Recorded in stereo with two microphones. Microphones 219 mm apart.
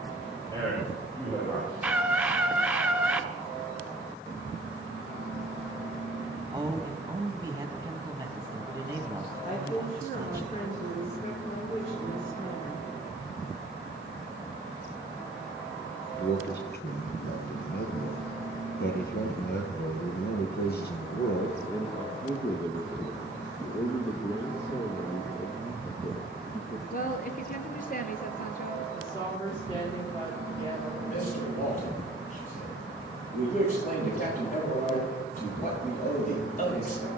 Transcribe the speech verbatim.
Aaron, you have rights. Oh, if only we had the chemical medicine to enable us to I couldn't tell my friends would respect my wish in this moment. Workers trained Doctor Adler that if Doctor Adler were the only places in the world, in October they were there to order the grand ceremony of Africa. Well, if you can't understand me, said Sancho. I saw her standing by the piano. Mister Walton, she said, will you explain to Captain Everard to what we owe the unexpected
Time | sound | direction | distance
0.5 | a man speaking | 15° left (ahead or behind) | 9.5 m
1.8 | a scream | 5° right (ahead or behind) | 1.2 m
6.5 | a man speaking | 15° right (ahead or behind) | 3 m
9.4 | a woman speaking | 30° left (ahead or behind) | 5.5 m
16.1 | a man speaking | 50° left (ahead or behind) | 2.5 m
21.6 | a man speaking | 20° left (ahead or behind) | 2.0 m
26.9 | a woman speaking | 40° left (ahead or behind) | 1.6 m
28.9 | a woman speaking | 20° left (ahead or behind) | 7.5 m
31.1 | a man speaking | 40° left (ahead or behind) | 10 m